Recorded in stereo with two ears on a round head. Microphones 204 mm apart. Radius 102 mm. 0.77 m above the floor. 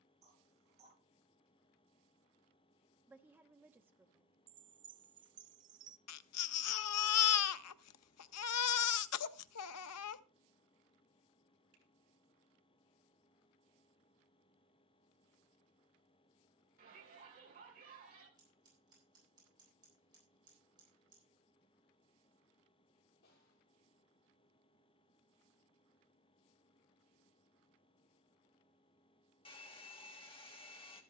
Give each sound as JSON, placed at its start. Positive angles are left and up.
{"t": 0.2, "sound": "knocking", "side_deg": -30, "distance_m": 9.0}
{"t": 3.1, "sound": "a woman speaking", "side_deg": -10, "distance_m": 1.2}
{"t": 4.5, "sound": "a chime", "side_deg": -35, "distance_m": 0.6}
{"t": 6.1, "sound": "a baby crying", "side_deg": 80, "distance_m": 0.6}
{"t": 11.7, "sound": "a finger snap", "side_deg": -80, "distance_m": 7.5}
{"t": 16.8, "sound": "a shout", "side_deg": -40, "distance_m": 7.0}
{"t": 18.4, "sound": "scissors", "side_deg": -20, "distance_m": 8.0}
{"t": 23.2, "sound": "a snare drum", "side_deg": 50, "distance_m": 5.5}
{"t": 29.4, "sound": "a hair dryer", "side_deg": 25, "distance_m": 1.5}